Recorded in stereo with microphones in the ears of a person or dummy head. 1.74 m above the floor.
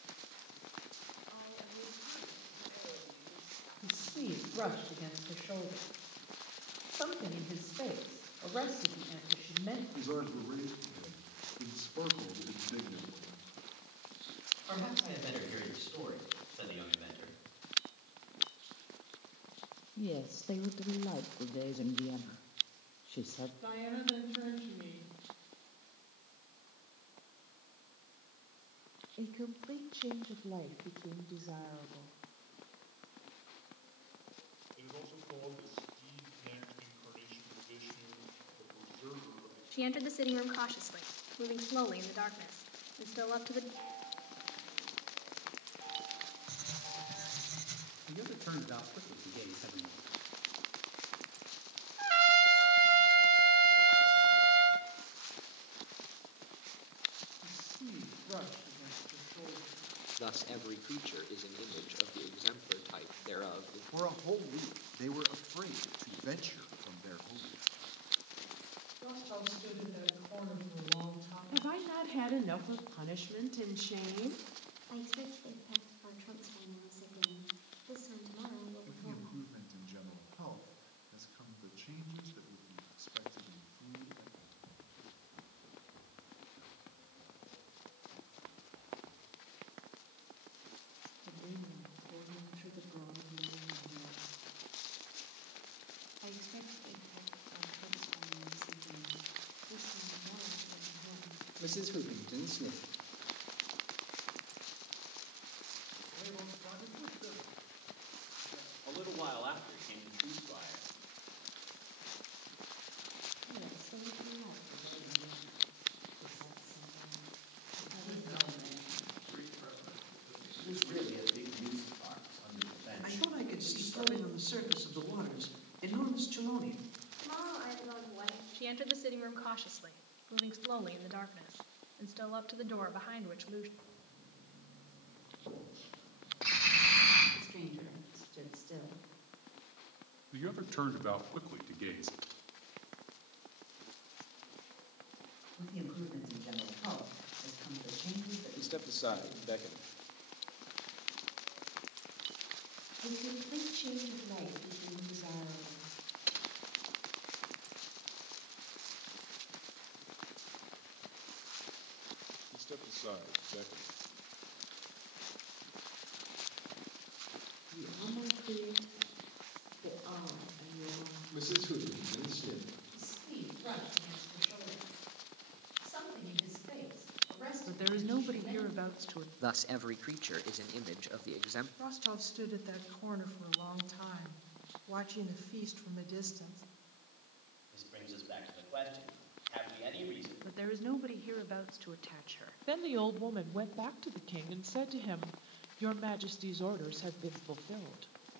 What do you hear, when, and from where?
1.3 s a woman speaking: 60° right (ahead or behind), 2.5 m; by 4.7 s 75° right (ahead or behind), 5.5 m
3.8 s a woman speaking: 10° right (ahead or behind), 2 m
9.9 s a man speaking: 45° right (ahead or behind), 2.5 m
14.7 s a man speaking: 35° right (ahead or behind), 7 m
20.0 s a woman speaking: 30° left (ahead or behind), 0.6 m
23.6 s a woman speaking: 60° right (ahead or behind), 4 m
29.2 s a woman speaking: 25° right (ahead or behind), 0.7 m
34.8 s a man speaking: 40° right (ahead or behind), 5 m
39.7 s a woman speaking: 60° left (ahead or behind), 0.9 m
43.7 s a chime: 55° right (ahead or behind), 5.5 m
46.5 s writing: 55° right (ahead or behind), 0.6 m
48.1 s a man speaking: 85° right, 1.3 m
52.0 s a trumpet: 70° right (ahead or behind), 1.6 m
57.4 s a woman speaking: 25° right (ahead or behind), 1.9 m
60.2 s a man speaking: 35° left (ahead or behind), 1.1 m
63.9 s a man speaking: 75° right (ahead or behind), 0.9 m
69.0 s a woman speaking: 40° right (ahead or behind), 9 m
71.5 s a woman speaking: 80° right, 0.9 m
74.9 s a woman speaking: 65° right (ahead or behind), 3 m
78.9 s a man speaking: 80° right, 2 m
84.4 s footsteps: 65° right (ahead or behind), 6.5 m; by 89.2 s 45° right (ahead or behind), 7.5 m
91.2 s a woman speaking: 50° right (ahead or behind), 2.5 m
96.2 s a woman speaking: 55° right (ahead or behind), 3 m
101.6 s a man speaking: 55° right (ahead or behind), 2.5 m
106.0 s a man speaking: 40° right (ahead or behind), 3 m
108.8 s a man speaking: 45° right (ahead or behind), 4 m
113.5 s a woman speaking: 65° right (ahead or behind), 2.5 m
117.8 s a man speaking: 70° right (ahead or behind), 8.5 m
120.6 s a man speaking: 55° right (ahead or behind), 8.5 m
123.0 s a man speaking: 75° right (ahead or behind), 4 m
127.2 s a woman speaking: 70° right (ahead or behind), 6 m
128.5 s a woman speaking: 55° right (ahead or behind), 1.3 m
133.8 s writing: 70° right (ahead or behind), 8.5 m
137.3 s a woman speaking: 50° right (ahead or behind), 4 m
140.3 s a man speaking: 70° right (ahead or behind), 1.4 m
142.2 s typing on a keyboard: 20° right (ahead or behind), 1.3 m
145.6 s a man speaking: 60° right (ahead or behind), 9.5 m
148.6 s a man speaking: 30° left (ahead or behind), 0.9 m
153.0 s a woman speaking: 45° right (ahead or behind), 4.5 m
156.3 s typing on a keyboard: 10° right (ahead or behind), 0.9 m
162.5 s a man speaking: 35° right (ahead or behind), 1.0 m
167.7 s a woman speaking: 35° right (ahead or behind), 4 m
171.3 s a man speaking: 45° right (ahead or behind), 5 m
172.9 s a woman speaking: 50° right (ahead or behind), 9.5 m
177.7 s a woman speaking: 55° right (ahead or behind), 1.1 m
179.4 s a man speaking: 75° right (ahead or behind), 0.5 m
181.8 s a woman speaking: 75° right (ahead or behind), 1.7 m
187.7 s a man speaking: 55° right (ahead or behind), 7 m
190.4 s a woman speaking: 50° right (ahead or behind), 0.9 m
192.7 s a woman speaking: 30° right (ahead or behind), 0.5 m